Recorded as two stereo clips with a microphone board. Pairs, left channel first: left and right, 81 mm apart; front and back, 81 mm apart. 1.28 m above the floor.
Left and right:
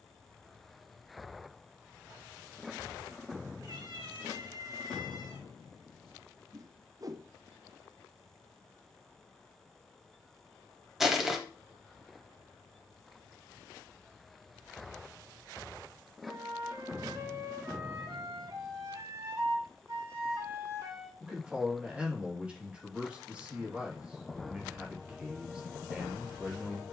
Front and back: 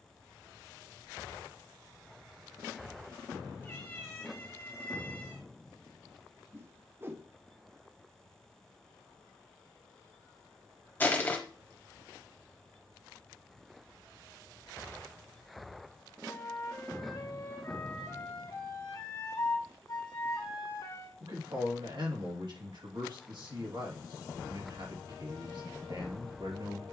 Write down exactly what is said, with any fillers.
You can follow an animal which can traverse the sea of ice, uninhabited caves, and where no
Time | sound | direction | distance
3.6 | a cat meowing | 55° right | 1.8 m
6.5 | a whoosh | 125° right | 0.6 m
11.0 | crushing | 10° right | 1.1 m
16.2 | a flute | 45° right | 1.5 m
21.2 | a man speaking | 165° right | 2.5 m